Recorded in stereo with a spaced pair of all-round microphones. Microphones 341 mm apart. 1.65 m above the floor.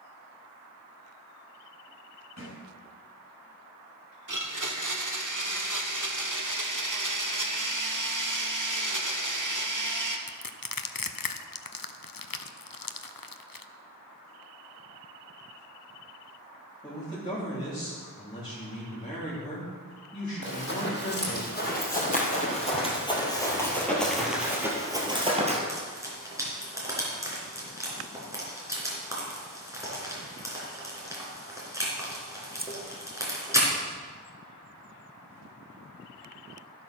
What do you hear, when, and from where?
2.4 s a thud: 50° right (ahead or behind), 5.5 m
4.3 s a blender: 60° right (ahead or behind), 1.1 m
10.3 s crushing: 75° left (ahead or behind), 0.6 m
16.8 s a man speaking: 15° left (ahead or behind), 3.5 m
20.4 s running footsteps: 35° left (ahead or behind), 4.5 m; by 25.6 s 20° right (ahead or behind), 2.5 m
25.7 s frying: 10° right (ahead or behind), 3.5 m
32.6 s keys jangling: 25° right (ahead or behind), 0.7 m